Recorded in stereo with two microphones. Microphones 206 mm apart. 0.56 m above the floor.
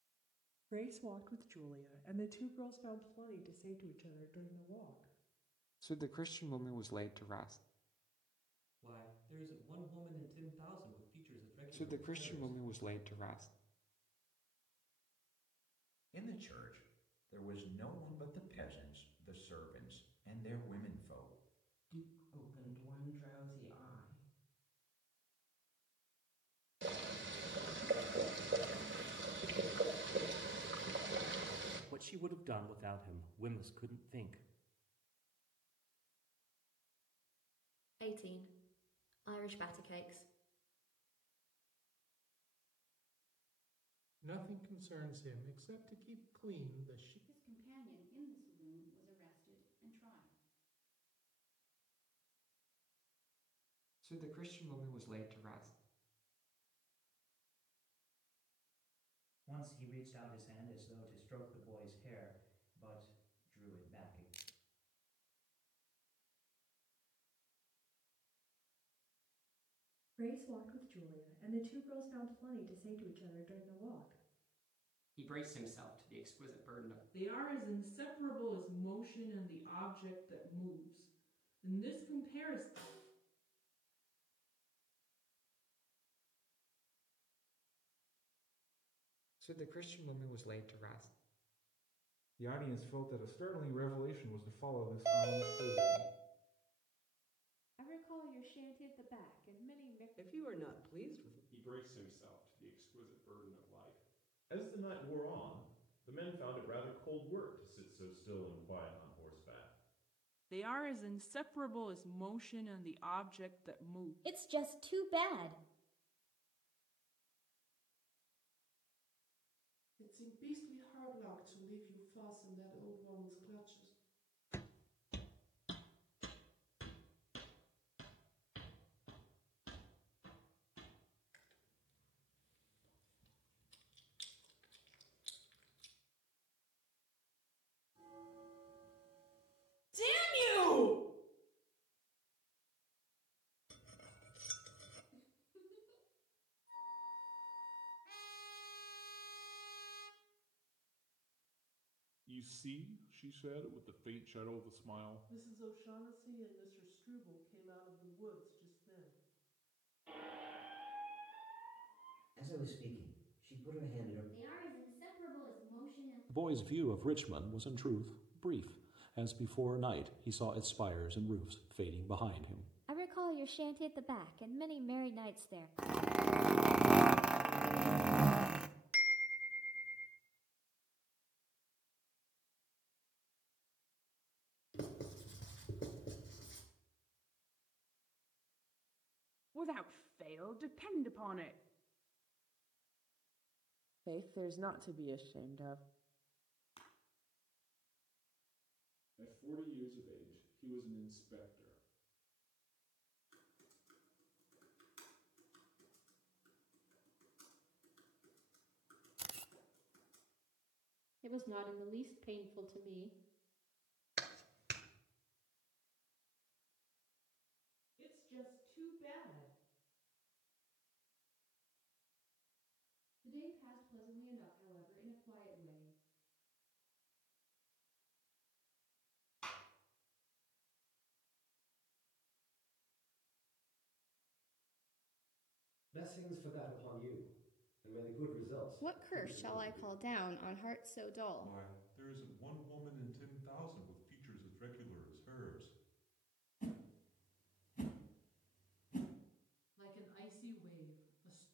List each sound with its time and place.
0.7 s a woman speaking: 35° right (ahead or behind), 1.4 m; by 5.1 s 55° left (ahead or behind), 2.5 m
5.8 s a man speaking: 20° left (ahead or behind), 0.7 m
8.8 s a man speaking: 30° right (ahead or behind), 5.5 m
11.7 s a man speaking: 35° left (ahead or behind), 1.0 m
16.1 s a man speaking: 65° left (ahead or behind), 3.5 m
21.9 s a woman speaking: 10° left (ahead or behind), 4 m
26.8 s boiling: 60° right (ahead or behind), 2.5 m
31.9 s a man speaking: 40° right (ahead or behind), 1.2 m
38.0 s a woman speaking: 65° left (ahead or behind), 1.8 m
44.2 s a man speaking: 65° right (ahead or behind), 1.5 m
47.3 s a woman speaking: 15° right (ahead or behind), 7 m
54.0 s a man speaking: centre (ahead or behind), 4.5 m
59.5 s a man speaking: centre (ahead or behind), 9.5 m
64.3 s a crack: 45° left (ahead or behind), 0.7 m
70.2 s a woman speaking: 5° right (ahead or behind), 7.5 m
75.2 s a man speaking: 5° right (ahead or behind), 5.5 m
77.1 s a woman speaking: 45° left (ahead or behind), 7 m
82.8 s a snare drum: 65° left (ahead or behind), 3 m
89.4 s a man speaking: 60° left (ahead or behind), 1.5 m
92.4 s a man speaking: 50° left (ahead or behind), 1.7 m
95.0 s a doorbell: 15° right (ahead or behind), 1.9 m
97.8 s a woman speaking: 35° left (ahead or behind), 1.4 m
100.2 s a woman speaking: 5° left (ahead or behind), 2 m
101.5 s a man speaking: 5° left (ahead or behind), 8 m
104.5 s a man speaking: 55° left (ahead or behind), 2.5 m
110.5 s a woman speaking: centre (ahead or behind), 0.6 m
114.2 s a woman speaking: 25° right (ahead or behind), 1.0 m
120.0 s a woman speaking: 60° left (ahead or behind), 7 m
124.5 s footsteps: 10° left (ahead or behind), 0.5 m; by 130.9 s 80° left, 6 m
131.3 s chewing: 65° left (ahead or behind), 2.5 m
137.9 s a bell: 25° right (ahead or behind), 7 m
139.9 s a shout: 35° left (ahead or behind), 2.0 m
143.7 s cutlery clinking: 70° left (ahead or behind), 1.0 m
145.1 s a giggle: 10° left (ahead or behind), 5.5 m
146.7 s a flute: 75° left (ahead or behind), 6 m
148.1 s a trumpet: 45° left (ahead or behind), 1.9 m
152.3 s a man speaking: 30° right (ahead or behind), 0.9 m
155.3 s a woman speaking: 15° right (ahead or behind), 3 m
160.1 s a squeak: 5° right (ahead or behind), 8 m
162.4 s a man speaking: 10° right (ahead or behind), 9 m
164.3 s a woman speaking: 40° left (ahead or behind), 4 m
166.3 s a man speaking: 25° right (ahead or behind), 1.0 m
172.9 s a woman speaking: 20° right (ahead or behind), 0.7 m
175.8 s a zipper: 5° right (ahead or behind), 0.8 m
178.9 s a chime: 10° right (ahead or behind), 1.7 m
184.7 s writing: 60° left (ahead or behind), 2.5 m
189.6 s a woman speaking: 5° right (ahead or behind), 0.7 m
194.1 s a woman speaking: 20° right (ahead or behind), 0.6 m
196.8 s crushing: 25° left (ahead or behind), 4.5 m
199.2 s a man speaking: 20° right (ahead or behind), 9.5 m
203.3 s typing on a keyboard: 75° left (ahead or behind), 6.5 m
209.2 s a camera shutter: 25° right (ahead or behind), 0.5 m
211.2 s a woman speaking: 35° right (ahead or behind), 1.2 m
214.2 s a clap: 50° right (ahead or behind), 1.4 m
218.0 s a woman speaking: 30° left (ahead or behind), 5.5 m
223.2 s a woman speaking: 20° right (ahead or behind), 8 m
229.4 s a gunshot: 5° left (ahead or behind), 4 m
235.9 s a man speaking: 35° left (ahead or behind), 9 m
238.8 s a woman speaking: 35° left (ahead or behind), 0.7 m
241.4 s a man speaking: 65° left (ahead or behind), 3.5 m
246.6 s a whoosh: 40° left (ahead or behind), 3.5 m
249.8 s a woman speaking: 70° left (ahead or behind), 5.5 m